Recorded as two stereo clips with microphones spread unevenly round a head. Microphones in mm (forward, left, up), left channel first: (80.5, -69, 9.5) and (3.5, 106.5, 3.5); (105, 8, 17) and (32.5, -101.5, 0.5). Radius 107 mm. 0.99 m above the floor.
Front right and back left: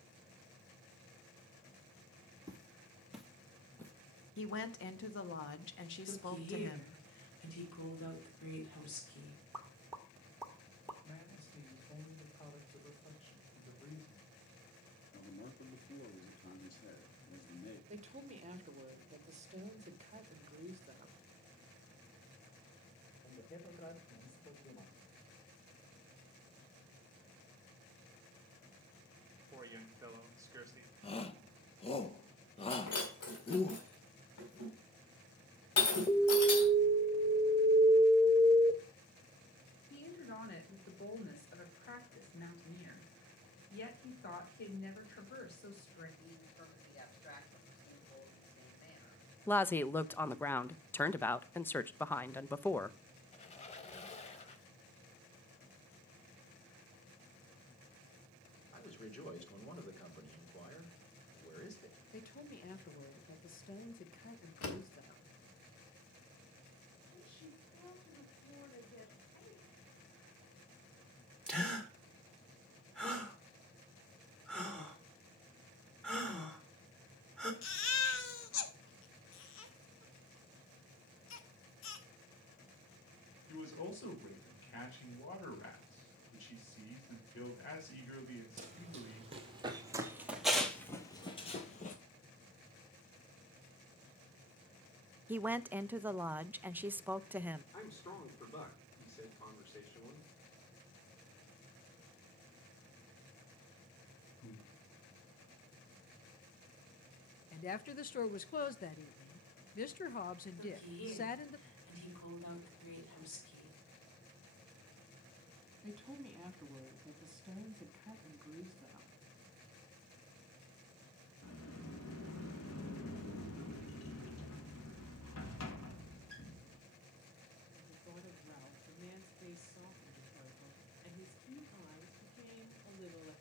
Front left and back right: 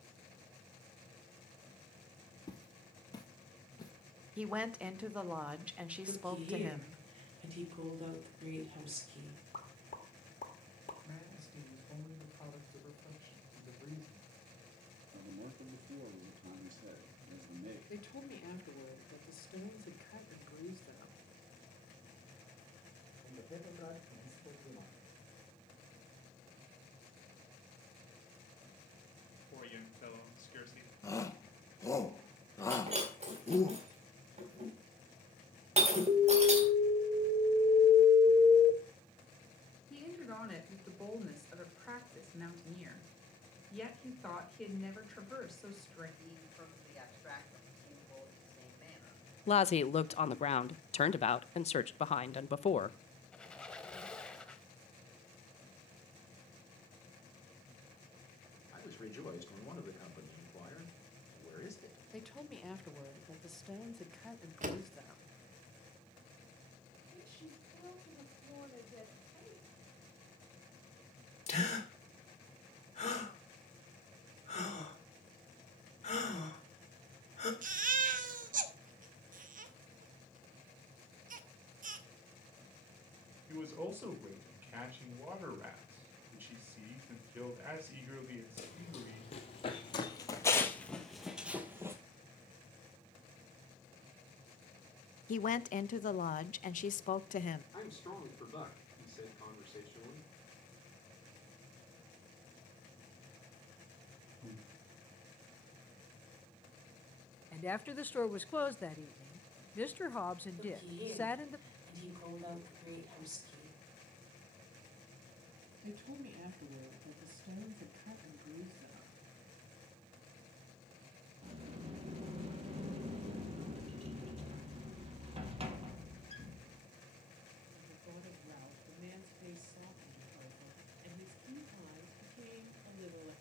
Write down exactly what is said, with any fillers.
He went into the lodge, and she Look spoke here. to him. And he pulled out the great house key. Man is deemed only the product of reflection and of reason. Now the mark on the floor was upon his head, as the maid. They told me afterward that the stones had cut and bruised them. And the paper cut and spoke them up. Poor young fellow, scarcely. Oh! Ah! Ooh! He entered on it with the boldness of a practiced mountaineer. Yet he thought he had never traversed so strictly from the abstract and attainable in the same manner. Lassie looked on the ground, turned about, and searched behind and before. I was rejoiced when one of the company inquired, "Where is it?" They told me afterward that the stones had cut and bruised them. And she fell to the floor in a dead faint. He was also great at catching water rats, which he seized and killed as eagerly and speedily. He went into the lodge, and she spoke to him. "I'm strong for buck," he said conversationally. And after the store was closed that evening, Mister Hobbs and Dick sat in the... And he pulled out the great house key. They told me afterward that the stones had cut and bruised them. The thought of Ralph, the man's face softened a trifle, and his keen eyes became a little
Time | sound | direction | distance
2.5 | footsteps | 55° left | 1.1 m
4.4 | a woman speaking | 45° right | 1.1 m
6.1 | a woman speaking | 80° right | 3 m
9.5 | a pop | 40° left | 2 m
11.0 | a man speaking | 5° right | 3 m
15.1 | a man speaking | 120° right | 1.8 m
17.9 | a woman speaking | 60° left | 1.5 m
23.2 | a man speaking | 10° right | 2.5 m
29.5 | a man speaking | 40° left | 1.8 m
31.0 | a shout | 10° right | 1.0 m
32.7 | breaking glass | 85° right | 3.5 m
36.1 | an alarm | 155° right | 1.5 m
39.9 | a woman speaking | 30° right | 3.5 m
46.2 | a man speaking | 25° right | 4.5 m
49.5 | a woman speaking | 15° left | 0.5 m
53.3 | a squeak | 20° right | 1.1 m
58.7 | a man speaking | 10° right | 2.5 m
62.1 | a woman speaking | 35° right | 1.1 m
64.6 | a door slam | 95° right | 1.5 m
67.1 | a woman speaking | 20° right | 4.5 m
71.5 | a gasp | 20° left | 2.5 m
77.6 | a baby crying | 105° right | 0.8 m
83.5 | a man speaking | 50° right | 4.5 m
88.6 | running footsteps | 65° left | 1.8 m
95.3 | a woman speaking | 35° left | 0.5 m
97.7 | a man speaking | 10° right | 3.5 m
104.4 | breathing | 55° right | 4.5 m
107.5 | a woman speaking | 25° right | 0.6 m
110.6 | a woman speaking | 60° right | 6 m
115.8 | a woman speaking | 160° right | 1.4 m
121.4 | a sliding door | 85° right | 1.5 m
127.8 | a woman speaking | 115° right | 1.7 m